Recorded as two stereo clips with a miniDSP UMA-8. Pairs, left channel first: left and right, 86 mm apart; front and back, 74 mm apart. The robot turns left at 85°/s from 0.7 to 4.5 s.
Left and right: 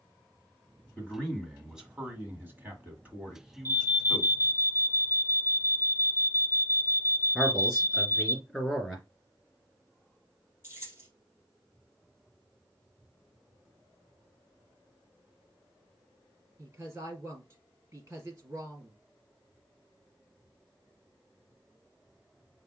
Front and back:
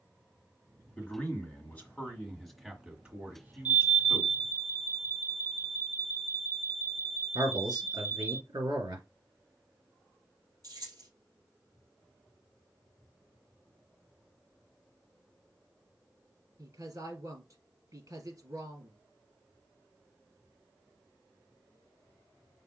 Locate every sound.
1.0 s a man speaking: 50° left, 1.4 m; by 4.3 s 125° left, 1.4 m
3.6 s an alarm: 115° left, 1.4 m; by 8.3 s 45° left, 1.4 m
7.3 s a man speaking: straight behind, 3 m
10.6 s keys jangling: 155° right, 3.5 m
16.6 s a woman speaking: 150° right, 2.5 m